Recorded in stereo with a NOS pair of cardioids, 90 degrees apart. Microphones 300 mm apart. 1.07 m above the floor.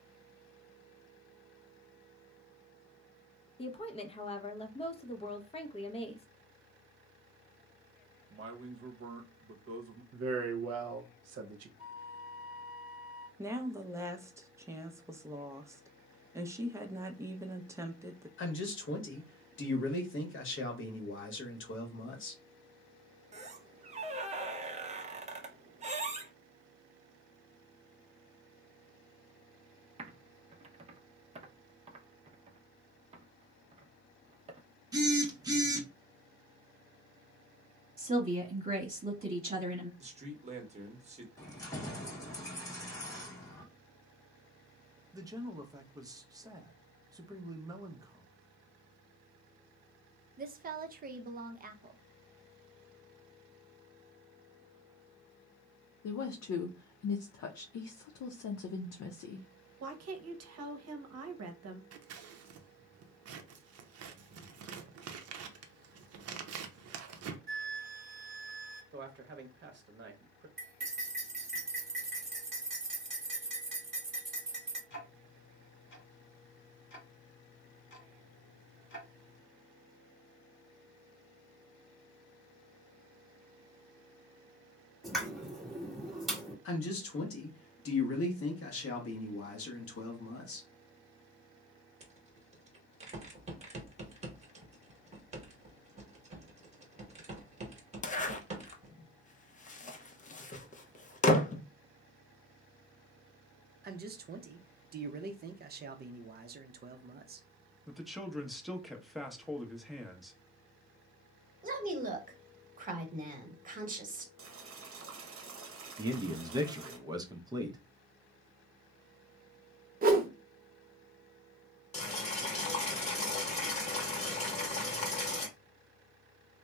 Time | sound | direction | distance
3.6 | a woman speaking | 20° left | 0.6 m
8.3 | a man speaking | 45° right | 0.8 m
10.1 | a man speaking | 55° right | 0.8 m
11.8 | a flute | straight ahead | 1.1 m
13.4 | a woman speaking | 10° right | 0.6 m
18.4 | a man speaking | 40° left | 0.9 m
23.3 | a squeak | 25° right | 0.5 m
30.0 | typing on a keyboard | 20° right | 0.6 m
34.9 | a phone buzzing | 15° right | 0.8 m
38.0 | a woman speaking | 30° right | 1.4 m
40.0 | a man speaking | 20° right | 0.9 m
41.4 | keys jangling | 10° left | 1.1 m
45.1 | a man speaking | 10° right | 0.6 m
50.4 | a woman speaking | 30° right | 0.6 m
56.0 | a woman speaking | 60° left | 0.5 m
59.8 | a woman speaking | 55° right | 0.8 m
61.9 | scissors | 55° right | 0.6 m
67.5 | a flute | 30° right | 1.4 m
68.9 | a man speaking | 40° right | 0.9 m
70.6 | cutlery clinking | 30° right | 1.4 m
74.9 | ticking | 40° left | 1.3 m
85.0 | a pop | straight ahead | 1.3 m
86.7 | a man speaking | 50° left | 1.1 m
92.0 | a rattle | 20° right | 1.1 m
98.0 | a zipper | 25° left | 0.5 m
103.8 | a man speaking | 35° right | 0.5 m
107.9 | a man speaking | straight ahead | 0.8 m
111.6 | a woman speaking | 25° right | 1.1 m
114.4 | boiling | 50° right | 0.8 m
116.0 | a man speaking | 15° right | 0.6 m
120.0 | a whoosh | 30° right | 0.6 m
121.9 | boiling | 25° left | 1.1 m